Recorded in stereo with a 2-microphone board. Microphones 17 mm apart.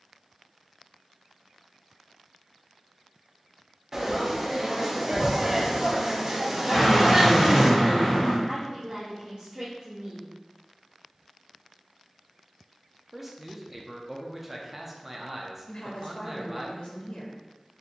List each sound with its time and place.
3.9 s frying: 25° right (ahead or behind), 0.6 m
6.7 s a drill: 10° left (ahead or behind), 1.4 m
8.5 s a woman speaking: 75° right (ahead or behind), 1.3 m
13.1 s a man speaking: 10° right (ahead or behind), 0.5 m
15.7 s a woman speaking: 65° left (ahead or behind), 0.6 m